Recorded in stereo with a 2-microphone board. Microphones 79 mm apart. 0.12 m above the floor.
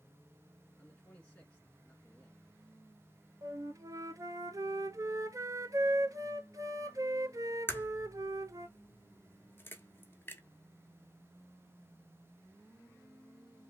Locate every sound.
0.8 s a man speaking: 15° left (ahead or behind), 1.6 m
3.4 s a flute: 45° right (ahead or behind), 0.5 m
7.7 s a crack: 30° left (ahead or behind), 0.9 m